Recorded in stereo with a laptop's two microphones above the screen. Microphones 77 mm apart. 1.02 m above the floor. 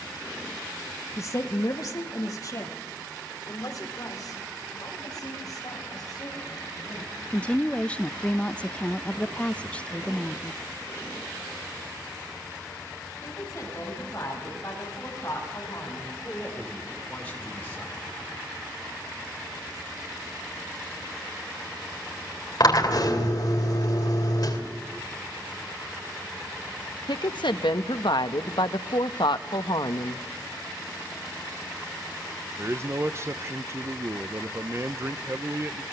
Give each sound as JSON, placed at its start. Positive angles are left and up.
{"t": 1.2, "sound": "a woman speaking", "side_deg": 40, "distance_m": 1.0}
{"t": 7.3, "sound": "a woman speaking", "side_deg": 15, "distance_m": 0.6}
{"t": 13.2, "sound": "a woman speaking", "side_deg": 35, "distance_m": 8.0}
{"t": 16.2, "sound": "a man speaking", "side_deg": 20, "distance_m": 4.0}
{"t": 22.6, "sound": "a drill", "side_deg": 60, "distance_m": 3.0}
{"t": 27.1, "sound": "a woman speaking", "side_deg": 80, "distance_m": 0.8}
{"t": 32.6, "sound": "a man speaking", "side_deg": -35, "distance_m": 0.6}